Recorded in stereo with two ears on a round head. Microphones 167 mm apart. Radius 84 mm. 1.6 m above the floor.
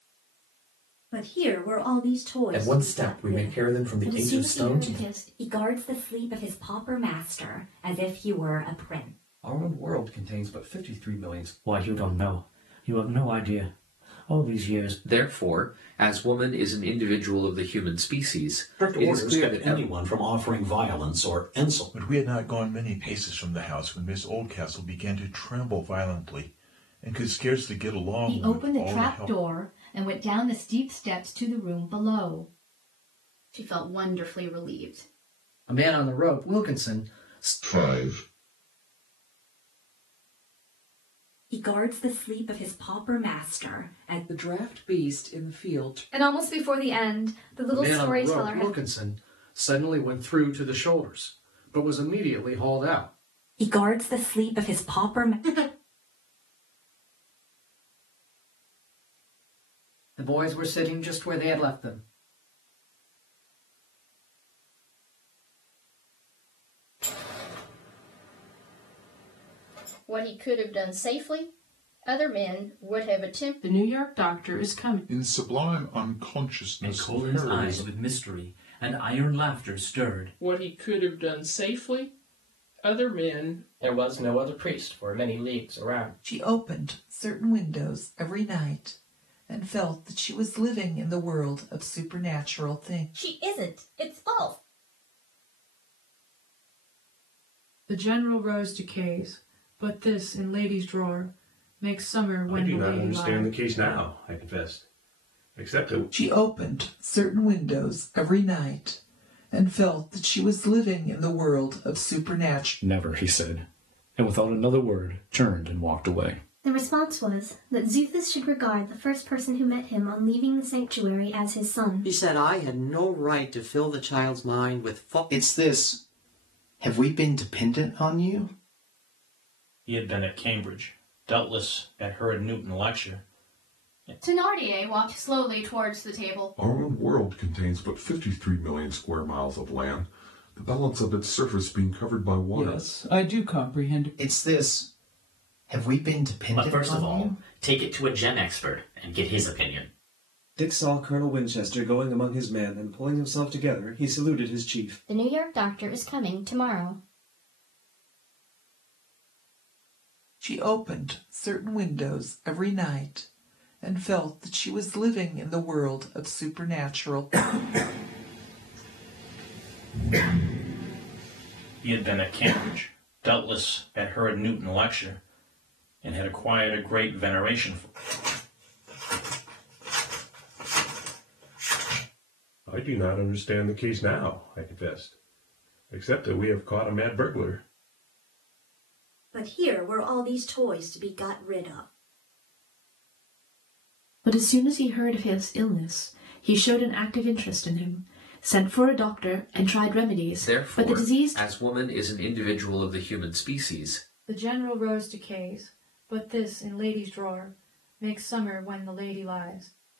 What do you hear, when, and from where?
1.1 s a woman speaking: 60° left (ahead or behind), 1.0 m; by 3.5 s 30° right (ahead or behind), 1.3 m
2.5 s a man speaking: 25° right (ahead or behind), 1.3 m
4.0 s a woman speaking: 30° right (ahead or behind), 1.5 m
5.4 s a woman speaking: 20° right (ahead or behind), 1.1 m
9.4 s a man speaking: 35° right (ahead or behind), 1.5 m
11.7 s a man speaking: 30° right (ahead or behind), 0.7 m
15.1 s a man speaking: 45° right (ahead or behind), 0.7 m
18.8 s a man speaking: 30° right (ahead or behind), 1.3 m
21.9 s a man speaking: 5° right (ahead or behind), 0.5 m
28.3 s a woman speaking: 30° right (ahead or behind), 1.6 m
33.5 s a woman speaking: 80° right, 1.0 m
35.7 s a man speaking: 70° left (ahead or behind), 0.9 m
37.6 s a man speaking: 65° right (ahead or behind), 1.2 m
41.5 s a woman speaking: 65° left (ahead or behind), 0.9 m
44.3 s a woman speaking: 30° left (ahead or behind), 0.9 m
46.1 s a woman speaking: 5° right (ahead or behind), 1.0 m
47.7 s a man speaking: 80° right, 0.9 m
53.6 s a woman speaking: centre (ahead or behind), 1.0 m
55.4 s a giggle: 70° right (ahead or behind), 0.9 m
60.2 s a man speaking: 80° left, 0.9 m
67.0 s a sliding door: 30° left (ahead or behind), 1.1 m
70.1 s a woman speaking: 15° left (ahead or behind), 0.7 m
73.6 s a woman speaking: 80° left, 0.8 m
75.1 s a man speaking: 40° right (ahead or behind), 0.5 m
76.8 s a man speaking: 60° right (ahead or behind), 1.2 m
80.4 s a woman speaking: 40° left (ahead or behind), 0.7 m
83.8 s a man speaking: 35° right (ahead or behind), 1.3 m
86.2 s a woman speaking: 5° left (ahead or behind), 1.1 m
93.2 s a woman speaking: 25° right (ahead or behind), 0.5 m
97.9 s a woman speaking: 75° right (ahead or behind), 1.1 m
102.5 s a man speaking: 60° right (ahead or behind), 1.2 m
106.1 s a woman speaking: 75° left (ahead or behind), 0.9 m
112.8 s a man speaking: 45° right (ahead or behind), 0.5 m
116.7 s a woman speaking: 75° right (ahead or behind), 0.6 m
122.0 s a man speaking: 65° left (ahead or behind), 0.6 m
125.3 s a man speaking: 30° left (ahead or behind), 0.8 m
129.9 s a man speaking: 30° right (ahead or behind), 0.9 m
134.2 s a woman speaking: 20° right (ahead or behind), 1.3 m
136.6 s a man speaking: 70° left (ahead or behind), 0.7 m
142.5 s a woman speaking: 30° left (ahead or behind), 0.8 m
144.2 s a man speaking: 20° right (ahead or behind), 1.2 m
146.6 s a man speaking: 55° right (ahead or behind), 1.2 m
150.6 s a man speaking: 25° right (ahead or behind), 0.8 m
155.1 s a woman speaking: 25° right (ahead or behind), 0.5 m
160.4 s a woman speaking: 5° right (ahead or behind), 0.7 m
167.3 s a cough: 35° right (ahead or behind), 1.5 m
171.8 s a man speaking: 40° right (ahead or behind), 1.3 m
178.0 s scissors: 15° right (ahead or behind), 1.1 m
182.7 s a man speaking: 55° left (ahead or behind), 0.8 m
189.3 s a woman speaking: 80° right, 1.0 m
194.3 s a woman speaking: 75° left (ahead or behind), 0.5 m
200.4 s a man speaking: 60° left (ahead or behind), 0.9 m
204.3 s a woman speaking: 15° right (ahead or behind), 1.1 m